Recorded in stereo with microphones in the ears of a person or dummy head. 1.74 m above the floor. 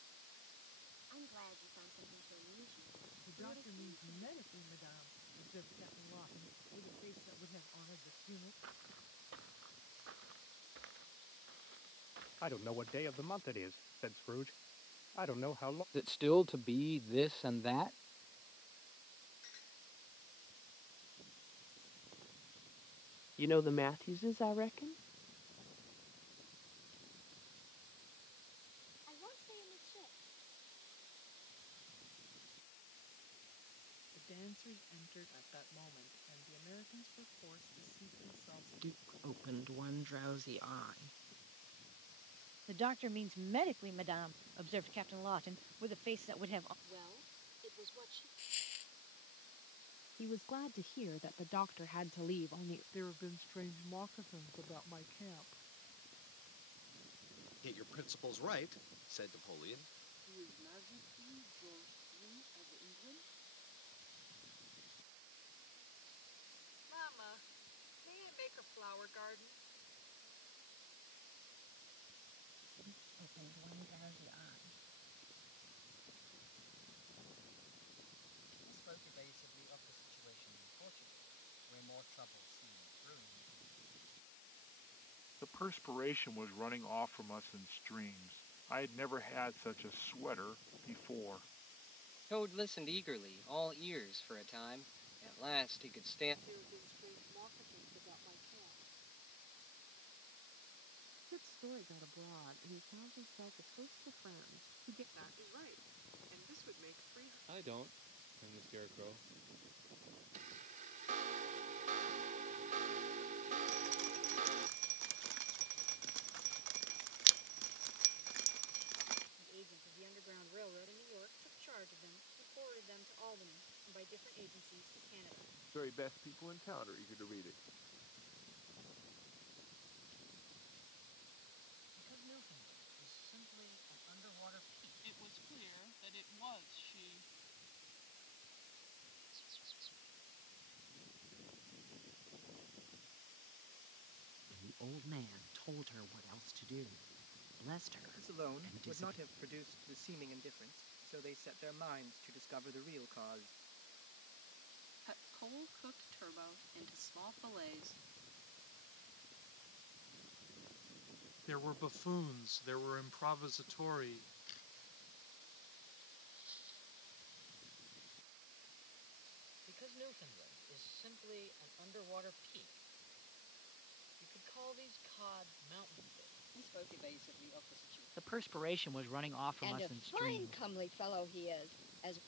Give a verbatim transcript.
I'm glad you found something to amuse you. The doctor means medicine, madame, observed Captain Lawton with a face that would have honored the funeral. I don't know what day of the month it is, said Scrooge. I don't know how long... Is it still to be this and that? You know the Matthewses, I reckon? I won't stay in the ship. The dancers entered at that moment, and the Americans were forced to seat themselves. Duke opened one drowsy eye. The doctor means medically, madame, observed Captain Lawton, with a face that would have... Well, it was what she... He was glad to hear that the doctor had to leave, only... There have been strange moccasins about my camp. Get your principles right, said Napoleon. His Majesty George the Third of England? Mama, may I make a flower garden? Opened one drowsy eye. He spoke evasively of the situation in Portugal, where more trouble seemed brewing. The perspiration was running off from us in streams. I had never had such a sweater before. Toad listened eagerly, all ears for a time. At last he could stand... There have been strange moccasins about my camp. That story got abroad, and he found himself with hosts of friends who get... That is right. And this would make three... I don't, and the Scarecrow. An agent of the Underground Railroad in New York took charge of them and forwarded them to Albany, and by different agencies to Canada. The very best people in town are eager to read it. Because Newfoundland is simply an underwater peak. It was clear that it was she. The old man told her what else to do, blessed her. This alone would not have produced the seeming indifference, so they set their minds to discover the real cause. Cut cold-cooked turbot into small fillets. There were buffoons, there were improvisatori. Because Newfoundland is simply an underwater peak, you could call these cod mountain fish. He spoke evasively of the situation. The perspiration was running off from and us in streams. And a fine comely fellow he is, as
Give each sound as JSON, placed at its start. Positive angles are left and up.
{"t": 1.1, "sound": "a woman speaking", "side_deg": -80}
{"t": 3.3, "sound": "a woman speaking", "side_deg": 65}
{"t": 8.6, "sound": "footsteps", "side_deg": -75}
{"t": 12.4, "sound": "a man speaking", "side_deg": 15}
{"t": 15.9, "sound": "a man speaking", "side_deg": 0}
{"t": 19.4, "sound": "a clink", "side_deg": 65}
{"t": 23.4, "sound": "a woman speaking", "side_deg": 15}
{"t": 29.1, "sound": "a woman speaking", "side_deg": 15}
{"t": 34.1, "sound": "a woman speaking", "side_deg": 40}
{"t": 38.8, "sound": "a woman speaking", "side_deg": -70}
{"t": 42.7, "sound": "a woman speaking", "side_deg": -30}
{"t": 46.8, "sound": "a woman speaking", "side_deg": -25}
{"t": 48.4, "sound": "a dropped coin", "side_deg": 40}
{"t": 50.2, "sound": "a woman speaking", "side_deg": 40}
{"t": 52.9, "sound": "a woman speaking", "side_deg": 10}
{"t": 57.6, "sound": "a man speaking", "side_deg": 80}
{"t": 60.3, "sound": "a woman speaking", "side_deg": -15}
{"t": 66.9, "sound": "a woman speaking", "side_deg": 85}
{"t": 72.8, "sound": "a woman speaking", "side_deg": -50}
{"t": 78.7, "sound": "a man speaking", "side_deg": 60}
{"t": 85.4, "sound": "a man speaking", "side_deg": 10}
{"t": 92.3, "sound": "a man speaking", "side_deg": 5}
{"t": 96.5, "sound": "a woman speaking", "side_deg": -35}
{"t": 101.3, "sound": "a woman speaking", "side_deg": -80}
{"t": 105.1, "sound": "a woman speaking", "side_deg": -80}
{"t": 107.5, "sound": "a man speaking", "side_deg": -40}
{"t": 110.3, "sound": "a chime", "side_deg": -45}
{"t": 113.7, "sound": "dripping", "side_deg": -60}
{"t": 119.4, "sound": "a woman speaking", "side_deg": -40}
{"t": 125.7, "sound": "a man speaking", "side_deg": 15}
{"t": 132.0, "sound": "a man speaking", "side_deg": -75}
{"t": 135.0, "sound": "a woman speaking", "side_deg": 30}
{"t": 139.2, "sound": "a bird", "side_deg": -30}
{"t": 144.5, "sound": "a woman speaking", "side_deg": -60}
{"t": 148.2, "sound": "a man speaking", "side_deg": -50}
{"t": 155.1, "sound": "a woman speaking", "side_deg": -85}
{"t": 161.5, "sound": "a man speaking", "side_deg": 75}
{"t": 164.5, "sound": "a camera shutter", "side_deg": 45}
{"t": 166.3, "sound": "a dropped coin", "side_deg": -10}
{"t": 169.7, "sound": "a man speaking", "side_deg": -45}
{"t": 176.6, "sound": "a man speaking", "side_deg": 40}
{"t": 178.2, "sound": "a man speaking", "side_deg": 0}
{"t": 179.6, "sound": "a woman speaking", "side_deg": 30}